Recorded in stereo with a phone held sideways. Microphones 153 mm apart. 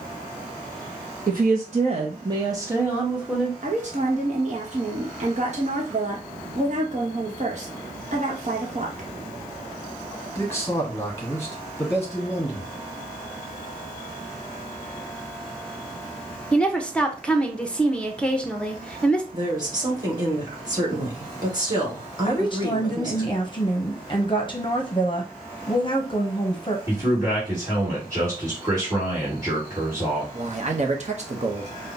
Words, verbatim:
If he is dead, may I stay on with William? I reached London in the afternoon and got to North Villa without going home first, about five o'clock. Dick saw an oculist, the best in London. He never stopped coming to see me occasionally, and Miss There's something in that, certainly, but still, I, I reached London in the afternoon and got to North Villa without going home first. He threw back his helmet just as Chris Ryan jerked hers off. Why, I never touched the gold.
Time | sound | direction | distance
1.3 | a woman speaking | 65° right (ahead or behind) | 0.8 m
3.6 | a woman speaking | 50° right (ahead or behind) | 1.1 m
10.3 | a man speaking | 15° left (ahead or behind) | 1.2 m
16.5 | a woman speaking | 5° left (ahead or behind) | 0.7 m
19.3 | a woman speaking | 25° right (ahead or behind) | 1.8 m
22.3 | a woman speaking | 35° left (ahead or behind) | 0.8 m
26.9 | a man speaking | 20° right (ahead or behind) | 1.9 m
30.3 | a man speaking | 50° right (ahead or behind) | 0.9 m